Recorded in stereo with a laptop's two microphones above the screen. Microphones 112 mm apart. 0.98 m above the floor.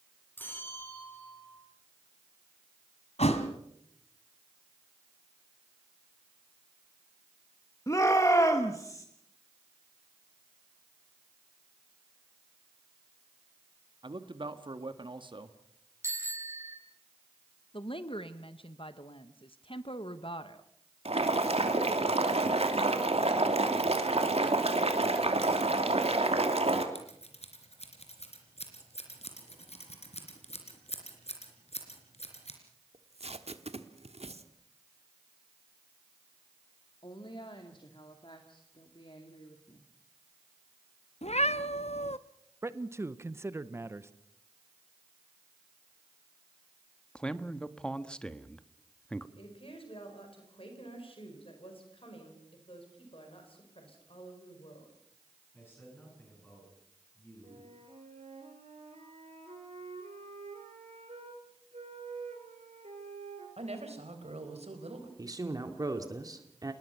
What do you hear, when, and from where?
0.4 s a bell: 15° left (ahead or behind), 3 m
3.2 s a thud: 70° left (ahead or behind), 1.8 m
7.9 s a shout: 30° left (ahead or behind), 1.2 m
14.0 s a man speaking: 45° right (ahead or behind), 1.7 m
16.0 s a bicycle bell: 25° right (ahead or behind), 6.5 m
17.7 s a woman speaking: 50° left (ahead or behind), 0.8 m
21.1 s boiling: 65° right (ahead or behind), 2.5 m
26.9 s scissors: 70° left (ahead or behind), 3.5 m
32.9 s tape being pulled: 65° right (ahead or behind), 1.3 m
37.0 s a woman speaking: 50° left (ahead or behind), 2.5 m
41.2 s a cat meowing: 75° left (ahead or behind), 0.7 m
42.6 s a man speaking: 25° right (ahead or behind), 0.8 m
47.1 s a man speaking: 10° left (ahead or behind), 1.3 m
49.4 s a woman speaking: 55° left (ahead or behind), 5 m
55.5 s a man speaking: 20° left (ahead or behind), 10 m
57.4 s a flute: 70° right (ahead or behind), 3.5 m
63.6 s a woman speaking: 70° right (ahead or behind), 4 m
65.2 s a woman speaking: 35° right (ahead or behind), 2 m